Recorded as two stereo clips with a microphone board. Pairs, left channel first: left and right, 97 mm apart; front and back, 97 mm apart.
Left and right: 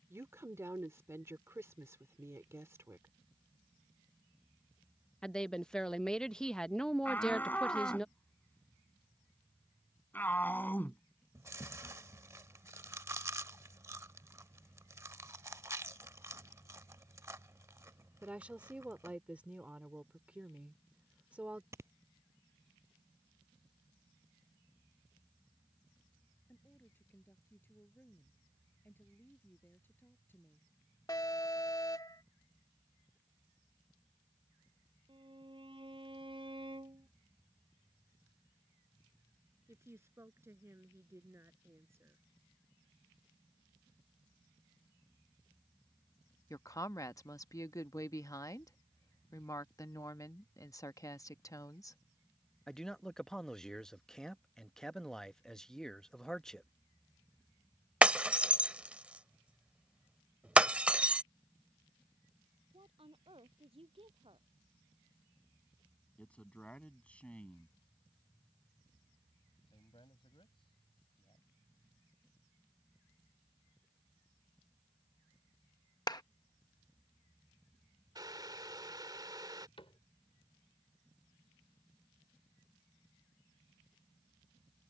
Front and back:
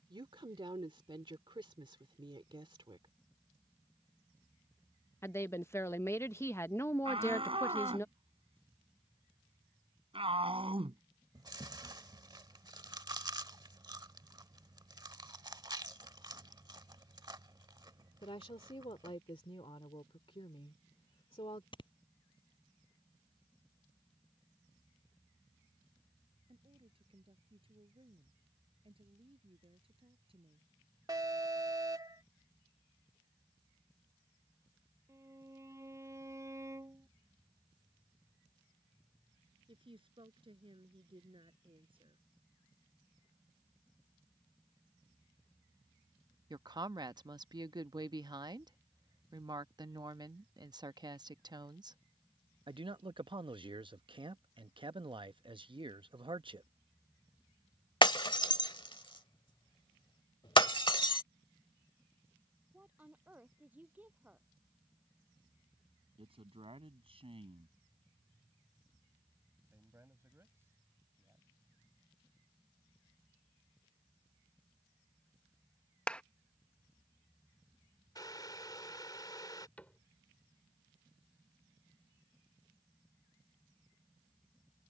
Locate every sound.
0.1 s a woman speaking: 150° right
5.2 s a woman speaking: 15° left
7.0 s a shout: 160° left
11.3 s chewing: 145° right
18.2 s a woman speaking: 15° right
21.7 s snoring: 30° right
26.5 s a woman speaking: 160° left
31.1 s an alarm: 135° left
35.1 s a violin: 120° right
39.7 s a woman speaking: 155° right
46.5 s a woman speaking: 140° left
52.7 s a man speaking: 175° left
58.0 s breaking glass: 15° right
62.7 s a woman speaking: 105° right
66.2 s a man speaking: 165° left
69.7 s a man speaking: 115° left
76.1 s a clap: 75° left
78.2 s boiling: 45° right
79.8 s a cupboard door: 75° left